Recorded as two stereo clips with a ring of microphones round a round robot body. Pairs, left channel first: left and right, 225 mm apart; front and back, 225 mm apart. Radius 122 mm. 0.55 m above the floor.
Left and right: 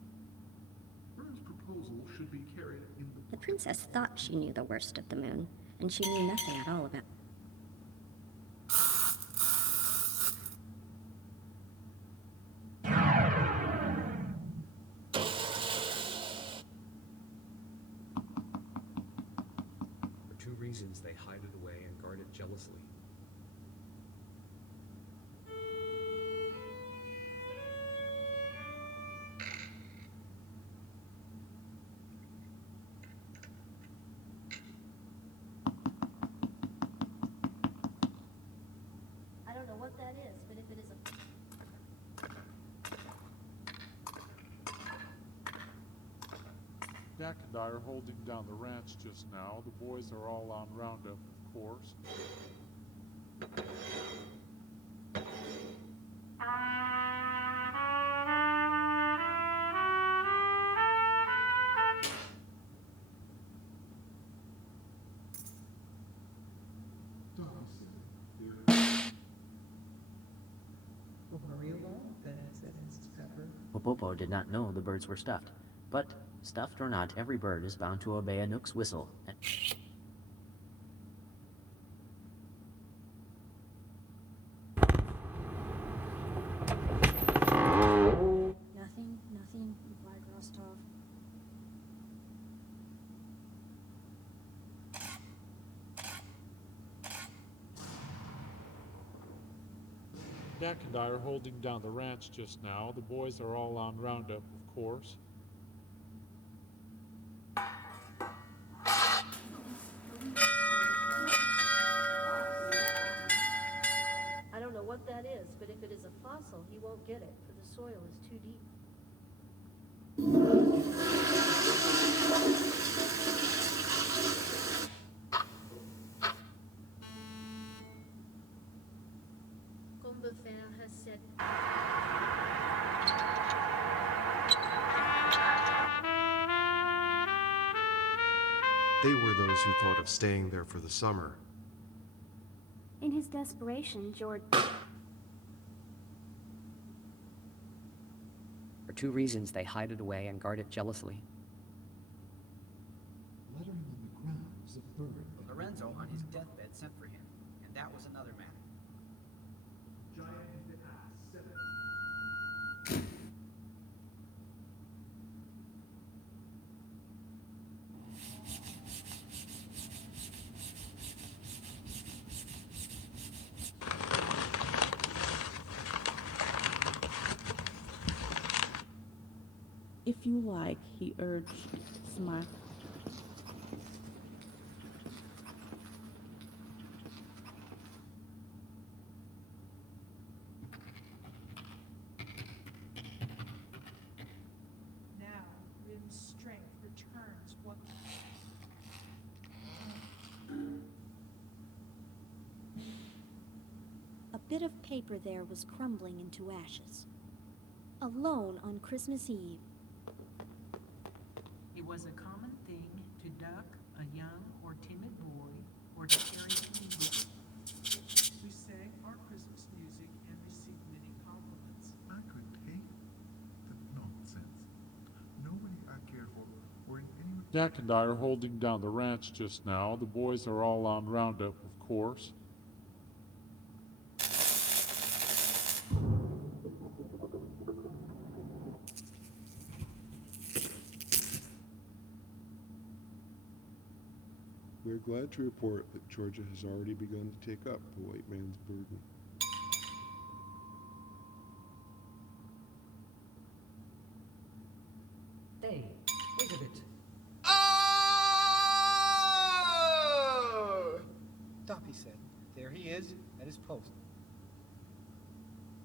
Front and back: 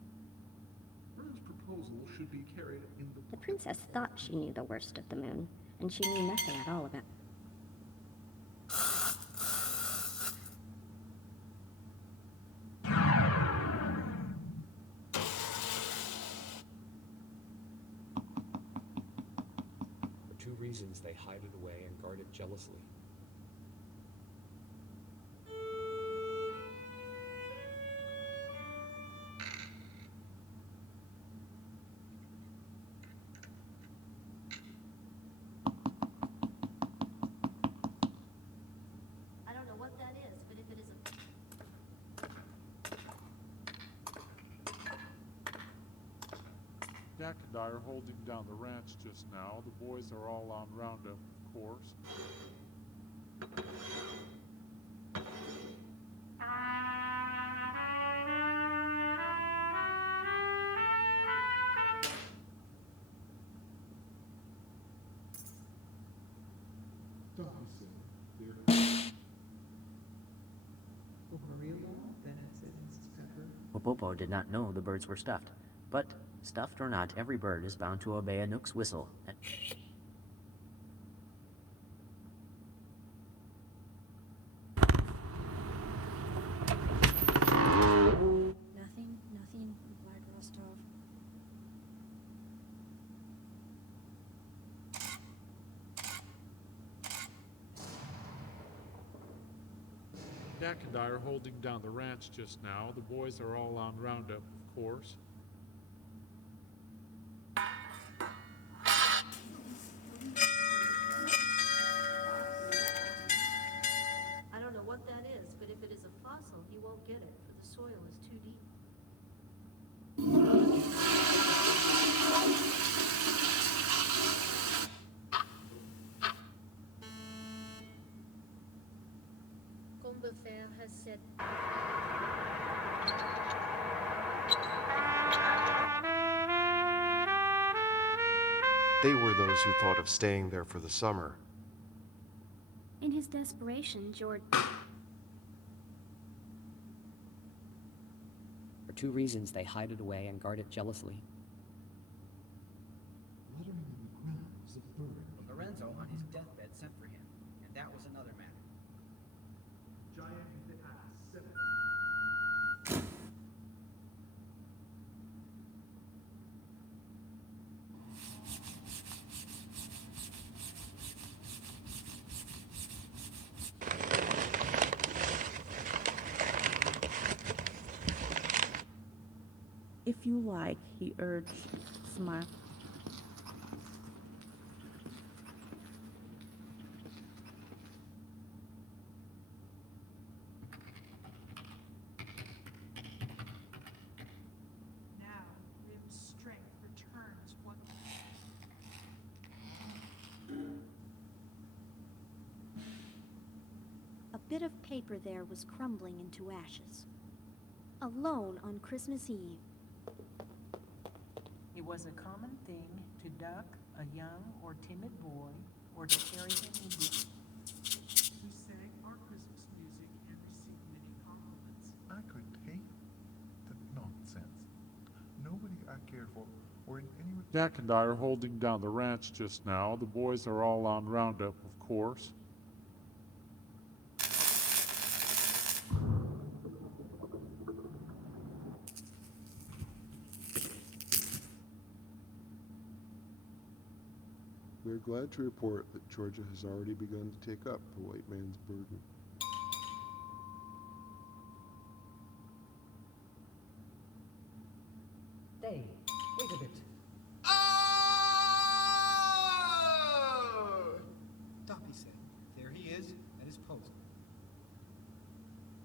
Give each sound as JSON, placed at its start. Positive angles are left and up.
{"t": 1.2, "sound": "a man speaking", "azimuth_deg": 135, "distance_m": 4.5}
{"t": 3.3, "sound": "a woman speaking", "azimuth_deg": -85, "distance_m": 1.0}
{"t": 6.0, "sound": "a bell", "azimuth_deg": 155, "distance_m": 5.0}
{"t": 8.7, "sound": "a splash", "azimuth_deg": -85, "distance_m": 1.3}
{"t": 12.8, "sound": "a whoosh", "azimuth_deg": -35, "distance_m": 2.0}
{"t": 15.1, "sound": "sawing", "azimuth_deg": -20, "distance_m": 0.7}
{"t": 18.2, "sound": "tapping", "azimuth_deg": 120, "distance_m": 1.1}
{"t": 20.3, "sound": "a man speaking", "azimuth_deg": 125, "distance_m": 2.0}
{"t": 25.5, "sound": "a violin", "azimuth_deg": 145, "distance_m": 9.5}
{"t": 29.4, "sound": "a dropped coin", "azimuth_deg": -150, "distance_m": 1.7}
{"t": 35.7, "sound": "tapping", "azimuth_deg": 120, "distance_m": 0.6}
{"t": 39.5, "sound": "a woman speaking", "azimuth_deg": -170, "distance_m": 4.0}
{"t": 41.0, "sound": "chopping", "azimuth_deg": 115, "distance_m": 8.5}
{"t": 47.2, "sound": "a man speaking", "azimuth_deg": 45, "distance_m": 0.9}
{"t": 52.0, "sound": "dishes clattering", "azimuth_deg": -145, "distance_m": 5.0}
{"t": 56.4, "sound": "a trumpet", "azimuth_deg": -130, "distance_m": 8.0}
{"t": 62.0, "sound": "a clap", "azimuth_deg": 160, "distance_m": 10.0}
{"t": 65.3, "sound": "a dropped coin", "azimuth_deg": -140, "distance_m": 7.5}
{"t": 67.4, "sound": "a man speaking", "azimuth_deg": 125, "distance_m": 8.5}
{"t": 68.7, "sound": "a snare drum", "azimuth_deg": 10, "distance_m": 0.5}
{"t": 71.3, "sound": "a woman speaking", "azimuth_deg": -130, "distance_m": 7.0}
{"t": 73.7, "sound": "a man speaking", "azimuth_deg": 130, "distance_m": 1.1}
{"t": 79.4, "sound": "cutlery clinking", "azimuth_deg": -85, "distance_m": 0.8}
{"t": 84.8, "sound": "a door slam", "azimuth_deg": -170, "distance_m": 0.7}
{"t": 88.7, "sound": "a woman speaking", "azimuth_deg": -155, "distance_m": 1.3}
{"t": 94.9, "sound": "a camera shutter", "azimuth_deg": -175, "distance_m": 1.6}
{"t": 97.7, "sound": "an explosion", "azimuth_deg": 130, "distance_m": 9.0}
{"t": 100.6, "sound": "a man speaking", "azimuth_deg": 30, "distance_m": 1.2}
{"t": 107.6, "sound": "dishes clattering", "azimuth_deg": 165, "distance_m": 0.8}
{"t": 109.3, "sound": "a chime", "azimuth_deg": 10, "distance_m": 0.7}
{"t": 114.5, "sound": "a woman speaking", "azimuth_deg": -175, "distance_m": 2.5}
{"t": 120.2, "sound": "a toilet flushing", "azimuth_deg": -170, "distance_m": 1.6}
{"t": 125.3, "sound": "ticking", "azimuth_deg": 15, "distance_m": 1.0}
{"t": 127.0, "sound": "an alarm", "azimuth_deg": 105, "distance_m": 8.0}
{"t": 130.0, "sound": "a woman speaking", "azimuth_deg": 135, "distance_m": 2.5}
{"t": 131.4, "sound": "a doorbell", "azimuth_deg": -95, "distance_m": 3.5}
{"t": 134.9, "sound": "a trumpet", "azimuth_deg": 100, "distance_m": 0.6}
{"t": 139.0, "sound": "a man speaking", "azimuth_deg": 95, "distance_m": 1.2}
{"t": 143.0, "sound": "a woman speaking", "azimuth_deg": 170, "distance_m": 1.2}
{"t": 144.5, "sound": "a pop", "azimuth_deg": -20, "distance_m": 1.3}
{"t": 148.9, "sound": "a man speaking", "azimuth_deg": 5, "distance_m": 0.7}
{"t": 153.5, "sound": "a man speaking", "azimuth_deg": -145, "distance_m": 9.5}
{"t": 155.4, "sound": "a man speaking", "azimuth_deg": -125, "distance_m": 3.0}
{"t": 160.0, "sound": "a man speaking", "azimuth_deg": 145, "distance_m": 7.5}
{"t": 161.6, "sound": "a flute", "azimuth_deg": 165, "distance_m": 2.0}
{"t": 162.8, "sound": "a camera shutter", "azimuth_deg": 105, "distance_m": 0.7}
{"t": 167.9, "sound": "a whoosh", "azimuth_deg": -155, "distance_m": 2.0}
{"t": 173.8, "sound": "crumpling", "azimuth_deg": 125, "distance_m": 0.5}
{"t": 180.1, "sound": "a woman speaking", "azimuth_deg": 115, "distance_m": 0.7}
{"t": 181.5, "sound": "footsteps", "azimuth_deg": 130, "distance_m": 1.6}
{"t": 190.6, "sound": "typing on a keyboard", "azimuth_deg": 160, "distance_m": 8.0}
{"t": 195.1, "sound": "a woman speaking", "azimuth_deg": -150, "distance_m": 4.5}
{"t": 197.8, "sound": "a squeak", "azimuth_deg": 180, "distance_m": 9.5}
{"t": 200.5, "sound": "hammering", "azimuth_deg": 120, "distance_m": 7.0}
{"t": 202.8, "sound": "a snare drum", "azimuth_deg": 160, "distance_m": 7.5}
{"t": 204.3, "sound": "a woman speaking", "azimuth_deg": -85, "distance_m": 0.9}
{"t": 210.1, "sound": "running footsteps", "azimuth_deg": 105, "distance_m": 4.0}
{"t": 211.7, "sound": "a woman speaking", "azimuth_deg": 80, "distance_m": 3.0}
{"t": 216.1, "sound": "writing", "azimuth_deg": 5, "distance_m": 0.8}
{"t": 218.4, "sound": "a woman speaking", "azimuth_deg": -140, "distance_m": 5.0}
{"t": 222.1, "sound": "a man speaking", "azimuth_deg": 85, "distance_m": 2.5}
{"t": 227.5, "sound": "a man speaking", "azimuth_deg": 125, "distance_m": 0.7}
{"t": 234.2, "sound": "frying", "azimuth_deg": -160, "distance_m": 4.0}
{"t": 235.9, "sound": "a splash", "azimuth_deg": -155, "distance_m": 5.0}
{"t": 238.9, "sound": "tearing paper", "azimuth_deg": -155, "distance_m": 9.0}
{"t": 244.8, "sound": "a man speaking", "azimuth_deg": 65, "distance_m": 0.7}
{"t": 249.4, "sound": "a bell", "azimuth_deg": -70, "distance_m": 2.5}
{"t": 255.6, "sound": "a man speaking", "azimuth_deg": -90, "distance_m": 3.0}
{"t": 257.4, "sound": "a scream", "azimuth_deg": 0, "distance_m": 2.0}
{"t": 261.7, "sound": "a man speaking", "azimuth_deg": -5, "distance_m": 2.0}